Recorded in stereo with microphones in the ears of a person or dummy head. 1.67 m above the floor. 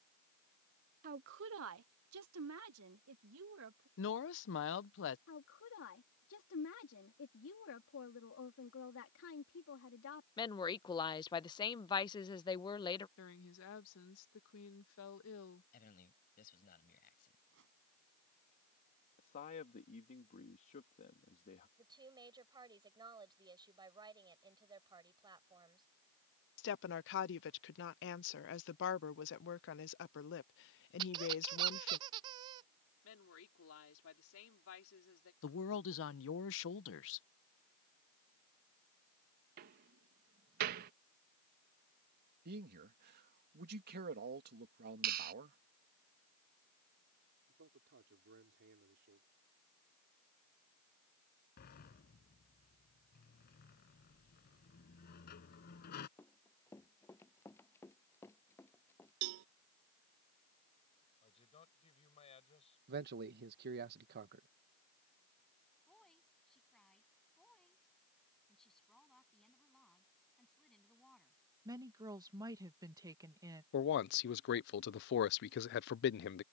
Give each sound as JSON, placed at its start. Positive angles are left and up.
{"t": 1.0, "sound": "a woman speaking", "side_deg": -45}
{"t": 4.0, "sound": "a woman speaking", "side_deg": 70}
{"t": 5.3, "sound": "a woman speaking", "side_deg": 75}
{"t": 10.4, "sound": "a woman speaking", "side_deg": 25}
{"t": 13.2, "sound": "a woman speaking", "side_deg": 75}
{"t": 15.7, "sound": "a man speaking", "side_deg": 45}
{"t": 17.5, "sound": "a whoosh", "side_deg": -65}
{"t": 19.2, "sound": "a man speaking", "side_deg": 45}
{"t": 21.8, "sound": "a woman speaking", "side_deg": -20}
{"t": 26.6, "sound": "a woman speaking", "side_deg": 65}
{"t": 31.0, "sound": "a squeak", "side_deg": -25}
{"t": 33.0, "sound": "a woman speaking", "side_deg": 80}
{"t": 35.4, "sound": "a man speaking", "side_deg": 75}
{"t": 39.6, "sound": "a door slam", "side_deg": -45}
{"t": 42.5, "sound": "a man speaking", "side_deg": -50}
{"t": 45.0, "sound": "a clap", "side_deg": -55}
{"t": 47.5, "sound": "a man speaking", "side_deg": -55}
{"t": 51.6, "sound": "a sliding door", "side_deg": 50}
{"t": 56.2, "sound": "running footsteps", "side_deg": 15}
{"t": 59.2, "sound": "a cowbell", "side_deg": -55}
{"t": 61.2, "sound": "a man speaking", "side_deg": 35}
{"t": 62.9, "sound": "a man speaking", "side_deg": -55}
{"t": 65.9, "sound": "a woman speaking", "side_deg": 0}
{"t": 71.7, "sound": "a woman speaking", "side_deg": -20}
{"t": 73.7, "sound": "a man speaking", "side_deg": 55}